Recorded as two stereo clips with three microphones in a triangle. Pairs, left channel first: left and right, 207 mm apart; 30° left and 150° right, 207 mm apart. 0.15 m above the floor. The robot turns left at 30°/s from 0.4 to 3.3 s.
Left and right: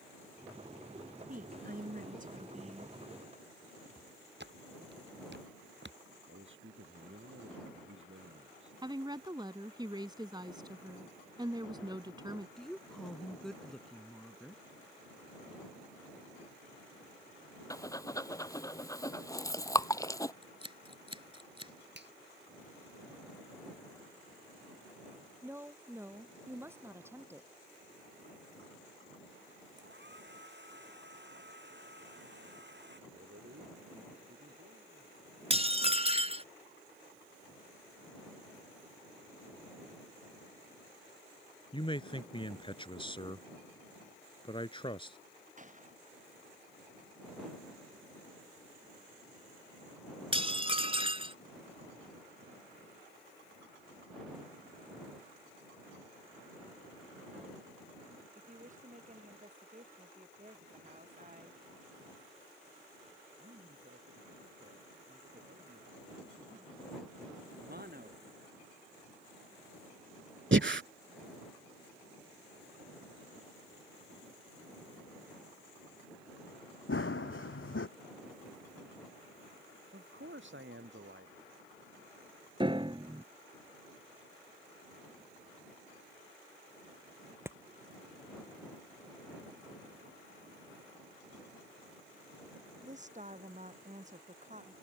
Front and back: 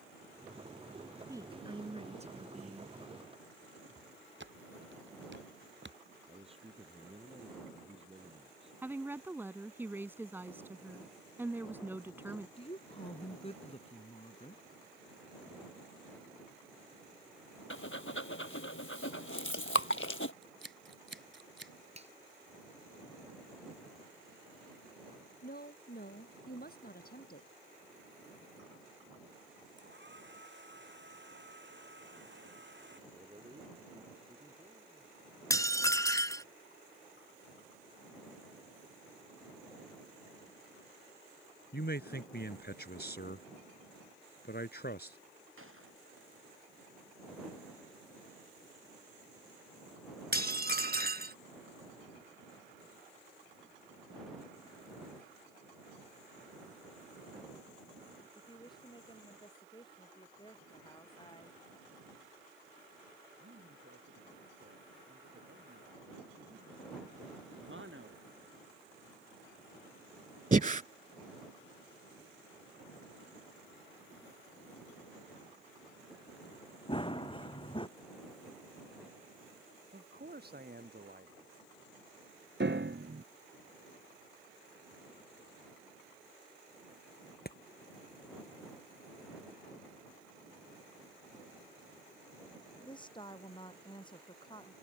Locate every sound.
1.3 s a woman speaking: 80° right; by 3.0 s 130° right
3.9 s footsteps: 125° right; by 6.0 s 120° right
6.3 s a man speaking: 90° right
8.8 s a woman speaking: 90° right
12.6 s a woman speaking: 5° left
17.7 s breathing: 15° left
20.4 s scissors: 155° right
21.9 s a finger snap: 95° right
25.4 s a woman speaking: 15° right
29.8 s a hair dryer: 120° right
33.1 s a man speaking: 85° right
35.5 s dishes clattering: 40° right
41.7 s a man speaking: 30° left
45.6 s a gunshot: 145° right
50.3 s dishes clattering: 145° right
58.4 s a woman speaking: 40° right
63.4 s a man speaking: 135° right
67.6 s a man speaking: 130° right
70.5 s breathing: 100° right
76.9 s running footsteps: 90° left
79.9 s a man speaking: 110° right
82.6 s a piano: 155° right
87.5 s hammering: 10° right
92.8 s a woman speaking: 40° right